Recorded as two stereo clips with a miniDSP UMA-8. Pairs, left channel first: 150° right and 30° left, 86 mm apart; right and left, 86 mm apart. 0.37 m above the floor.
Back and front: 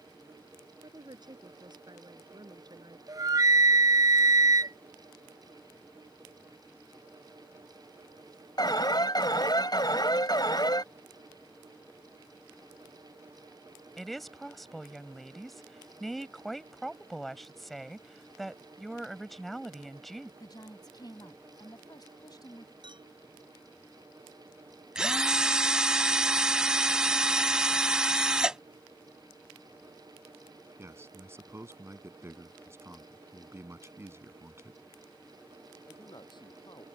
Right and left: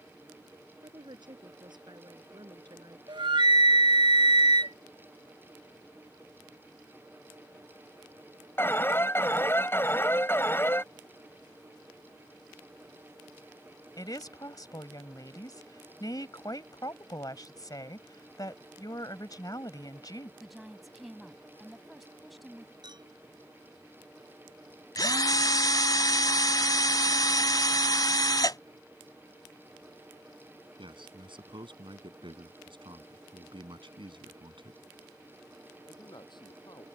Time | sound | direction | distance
0.8 | a woman speaking | 60° left | ?
3.1 | a flute | 70° left | ?
8.6 | an alarm | 145° right | ?
14.0 | a woman speaking | 60° right | ?
20.4 | a woman speaking | straight behind | ?
22.8 | a clink | 55° left | ?
24.9 | a drill | 50° right | ?
30.8 | a man speaking | 85° left | ?
35.9 | a man speaking | 120° right | ?